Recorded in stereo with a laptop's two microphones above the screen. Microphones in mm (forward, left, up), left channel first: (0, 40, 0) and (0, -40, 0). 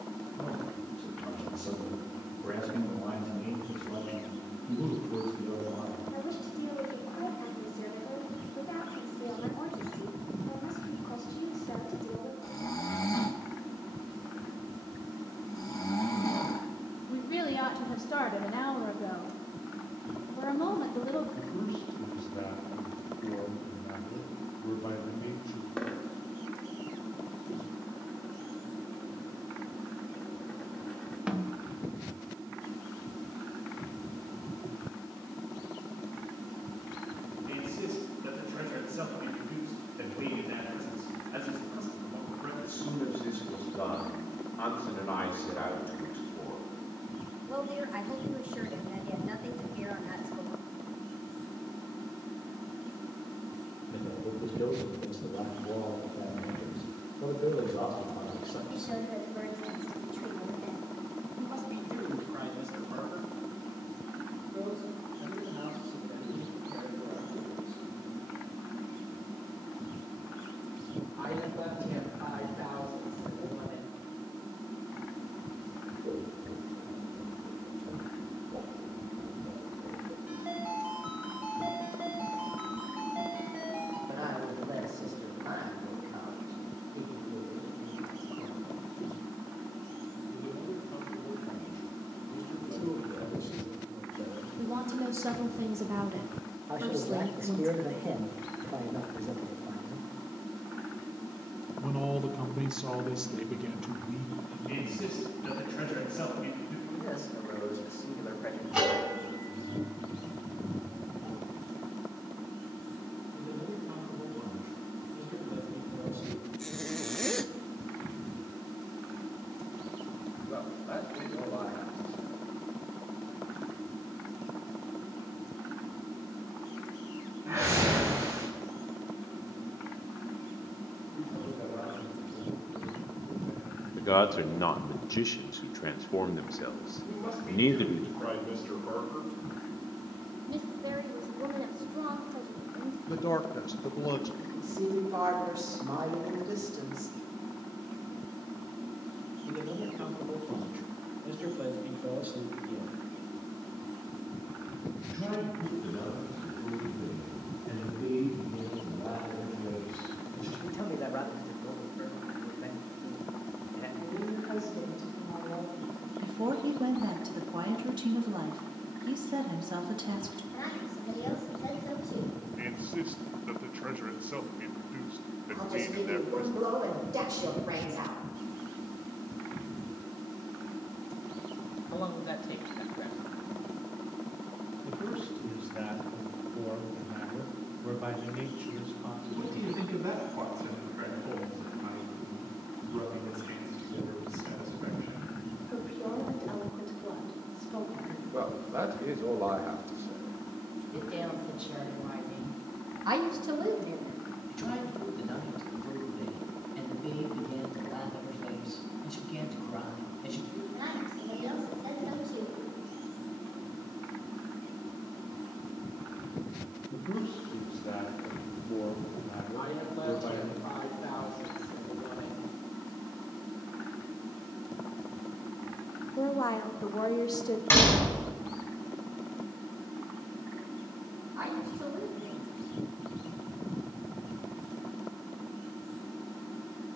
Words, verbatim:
So we're asking the line to meet, just let them move towards the other line. I wish to deal with you quite unreservedly, without concealment or deceit. I must request you, sir, to deal with me. We really ought to have started an hour ago. For a moment, the little... First is that before and after, whereby the nature... To know several things about it. I shall whack the spirit of a hen if I am not presented it finally. When all the company saw this, they began to weep. They insist that the treasure itself be produced. From this arose a singular prejudice. With another comfortable lunch, Mister Blethley fell asleep. Well, that is all I have. The gods are not magicians who transform themselves. Neither do... cried Mister Harper. Miss Barry was a woman of strong prejudice and... The darkness, the blood... You can see the gardener smiling in the distance. With another comfortable plunge, Mister Blethley fell asleep again. Try to put the knives before the babe, and the babe began to laugh in her face. You tell me that rather than to go infernal and do a friend thing. Getting your husband to whom I love you. Before he went back to the quiet routine of life, he set himself a task to... And I have somebody else who said so too. They insist that the treasure itself be produced and I'll just give you one blow and dash your brains out. How long will that take, that grasshopper? The first is that of form and matter, whereby the nature is constant. What do you think of that, Watson? Inquired Holmes in high glee, rubbing his hands together with satisfaction. Her pure and eloquent blood spoke in her. Well, that is all I have to say. Sit down, said Sheridan, rising. I used to live near them. He tried to put the knives before the babe, and the babe began to laugh in her face, and she began to cry, and she threw... And I have somebody else that said so too. The first is that of form and matter. I have left him five thousand, said the woman. For a while, the warriors stood... I used to live near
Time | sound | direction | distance
0.4 | a man speaking | 5° left (ahead or behind) | 4 m
6.1 | a woman speaking | 55° left (ahead or behind) | 3.5 m
12.4 | snoring | 45° left (ahead or behind) | 1.1 m
17.1 | a woman speaking | 55° left (ahead or behind) | 0.8 m
21.3 | a man speaking | 65° left (ahead or behind) | 2 m
25.8 | a dropped coin | 10° left (ahead or behind) | 0.9 m
31.3 | a snare drum | 15° right (ahead or behind) | 0.7 m
37.5 | a man speaking | 35° right (ahead or behind) | 4.5 m
42.6 | a man speaking | 25° left (ahead or behind) | 4.5 m
47.5 | a woman speaking | 20° right (ahead or behind) | 1.9 m
53.9 | a man speaking | 75° left (ahead or behind) | 3.5 m
58.7 | a woman speaking | 15° right (ahead or behind) | 3 m
61.3 | a man speaking | 40° right (ahead or behind) | 2.5 m
64.5 | a man speaking | 30° right (ahead or behind) | 4.5 m
71.2 | a woman speaking | 30° right (ahead or behind) | 4 m
76.0 | scissors | 60° right (ahead or behind) | 2.0 m
80.3 | a ringtone | 20° right (ahead or behind) | 3.5 m
84.1 | a woman speaking | 55° right (ahead or behind) | 4 m
90.3 | a man speaking | 45° left (ahead or behind) | 2.5 m
92.7 | a man speaking | 65° right (ahead or behind) | 1.7 m
94.6 | a woman speaking | 35° right (ahead or behind) | 0.9 m
96.7 | a man speaking | 30° right (ahead or behind) | 1.4 m
101.8 | a man speaking | 10° right (ahead or behind) | 1.0 m
104.7 | a man speaking | 15° left (ahead or behind) | 5 m
106.9 | a man speaking | 30° left (ahead or behind) | 1.7 m
108.7 | a bell | 10° right (ahead or behind) | 6 m
113.3 | a man speaking | 35° right (ahead or behind) | 7 m
116.6 | a zipper | 5° left (ahead or behind) | 0.5 m
120.5 | a man speaking | 20° left (ahead or behind) | 1.8 m
127.5 | a whoosh | 40° right (ahead or behind) | 3 m
131.1 | a man speaking | 10° left (ahead or behind) | 6.5 m
134.0 | a man speaking | 45° left (ahead or behind) | 0.6 m
137.0 | a man speaking | 10° left (ahead or behind) | 4 m
140.5 | a woman speaking | 60° right (ahead or behind) | 1.3 m
143.1 | a man speaking | 50° left (ahead or behind) | 0.8 m
144.4 | a woman speaking | 50° right (ahead or behind) | 2.5 m
149.4 | a man speaking | 25° right (ahead or behind) | 2.0 m
155.0 | a man speaking | 10° left (ahead or behind) | 6.5 m
160.6 | a man speaking | 40° left (ahead or behind) | 1.6 m
164.0 | a woman speaking | 50° left (ahead or behind) | 5.5 m
166.2 | a woman speaking | 70° right (ahead or behind) | 2.0 m
170.5 | a woman speaking | 45° left (ahead or behind) | 7 m
172.6 | a man speaking | 20° right (ahead or behind) | 0.8 m
175.5 | a man speaking | 55° right (ahead or behind) | 3.5 m
181.9 | a man speaking | 55° left (ahead or behind) | 1.5 m
184.8 | a man speaking | 20° right (ahead or behind) | 1.6 m
189.3 | a man speaking | 45° right (ahead or behind) | 6.5 m
195.7 | a woman speaking | 10° left (ahead or behind) | 3.5 m
198.3 | a man speaking | 30° right (ahead or behind) | 1.5 m
200.9 | a woman speaking | 15° right (ahead or behind) | 4.5 m
203.1 | a woman speaking | 60° right (ahead or behind) | 1.6 m
204.5 | a man speaking | 5° left (ahead or behind) | 4.5 m
210.7 | a woman speaking | 70° right (ahead or behind) | 5 m
216.9 | a man speaking | 80° left | 1.3 m
219.6 | a woman speaking | 75° left (ahead or behind) | 3.5 m
226.2 | a woman speaking | 50° left (ahead or behind) | 0.9 m
227.7 | a door slam | 30° left (ahead or behind) | 5 m
231.3 | a woman speaking | 35° right (ahead or behind) | 2.5 m